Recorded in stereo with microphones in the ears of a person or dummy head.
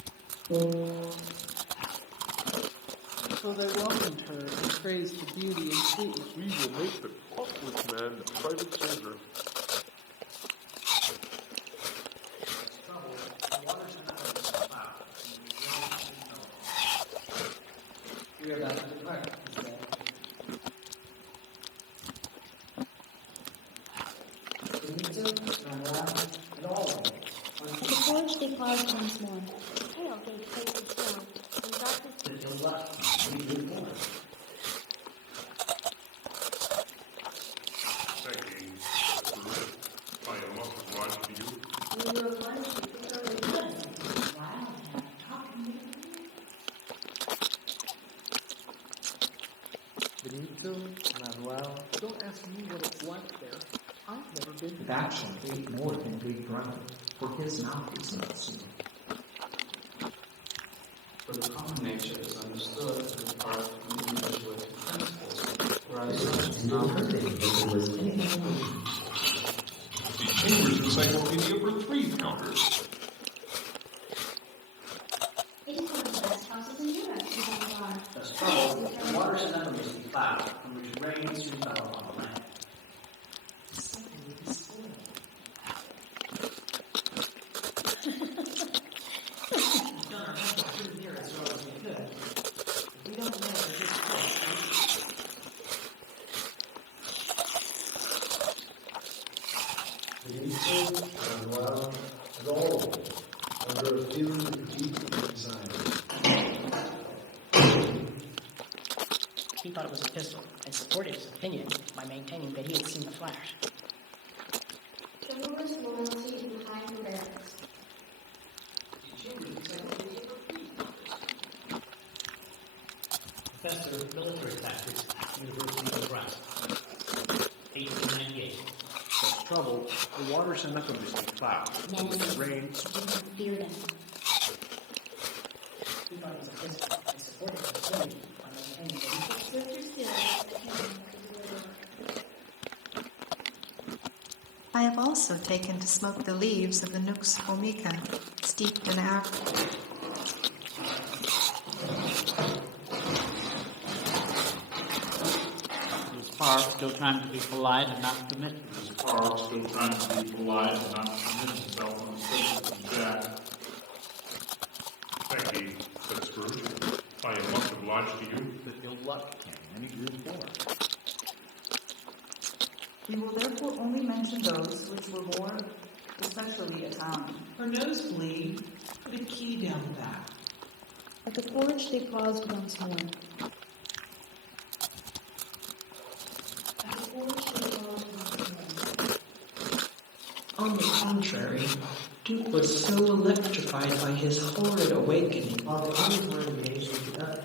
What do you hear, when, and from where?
0.5 s a piano: 10° right (ahead or behind), 4 m
3.4 s a woman speaking: 20° left (ahead or behind), 0.8 m
6.3 s a man speaking: 10° left (ahead or behind), 0.5 m
12.6 s a man speaking: 80° left, 1.5 m
18.4 s a man speaking: 30° left (ahead or behind), 2.5 m
24.8 s a man speaking: 25° left (ahead or behind), 2 m
27.8 s a woman speaking: 35° left (ahead or behind), 0.8 m
29.8 s a woman speaking: 30° left (ahead or behind), 0.6 m
32.2 s a man speaking: 55° left (ahead or behind), 1.9 m
38.2 s a man speaking: 10° left (ahead or behind), 1.8 m
41.9 s a woman speaking: 30° right (ahead or behind), 2 m
43.5 s a woman speaking: 40° right (ahead or behind), 3 m
50.2 s a man speaking: 10° left (ahead or behind), 0.6 m
52.0 s a woman speaking: 5° right (ahead or behind), 0.6 m
54.8 s a woman speaking: 20° right (ahead or behind), 1.1 m
61.3 s a man speaking: centre (ahead or behind), 4.5 m
66.1 s a man speaking: 10° left (ahead or behind), 2.5 m
68.6 s a rattle: 5° left (ahead or behind), 4.5 m
70.2 s a man speaking: 5° left (ahead or behind), 2 m
75.7 s a woman speaking: 20° right (ahead or behind), 2.5 m
78.2 s a man speaking: 35° left (ahead or behind), 3 m
83.7 s a woman speaking: 50° left (ahead or behind), 4 m
87.8 s a giggle: 35° left (ahead or behind), 0.6 m
89.9 s a man speaking: 5° left (ahead or behind), 3 m
93.6 s tearing paper: 35° left (ahead or behind), 0.5 m
100.2 s a man speaking: centre (ahead or behind), 4.5 m
106.1 s a door slam: 60° left (ahead or behind), 3.5 m
109.6 s a man speaking: centre (ahead or behind), 0.7 m
115.2 s a woman speaking: 20° right (ahead or behind), 5 m
119.0 s a man speaking: 50° right (ahead or behind), 1.5 m
123.5 s a man speaking: 45° left (ahead or behind), 1.6 m
129.2 s a man speaking: 40° left (ahead or behind), 0.6 m
131.8 s a woman speaking: 30° left (ahead or behind), 1.4 m
136.1 s a man speaking: 15° left (ahead or behind), 2.5 m
139.3 s a woman speaking: 45° left (ahead or behind), 1.0 m
144.7 s a woman speaking: 65° left (ahead or behind), 0.6 m
149.3 s footsteps: 15° right (ahead or behind), 1.8 m; by 156.0 s 5° right (ahead or behind), 6 m
156.1 s a man speaking: 5° right (ahead or behind), 0.6 m
158.6 s a man speaking: centre (ahead or behind), 4 m
165.3 s a man speaking: 40° left (ahead or behind), 1.4 m
168.7 s a man speaking: 20° left (ahead or behind), 1.0 m
173.1 s a woman speaking: 20° left (ahead or behind), 1.4 m
177.6 s a woman speaking: 40° left (ahead or behind), 1.6 m
181.3 s a woman speaking: 45° left (ahead or behind), 0.7 m
186.8 s a woman speaking: 30° right (ahead or behind), 3.5 m
190.6 s a woman speaking: 5° left (ahead or behind), 1.8 m
195.7 s a man speaking: 10° right (ahead or behind), 4.5 m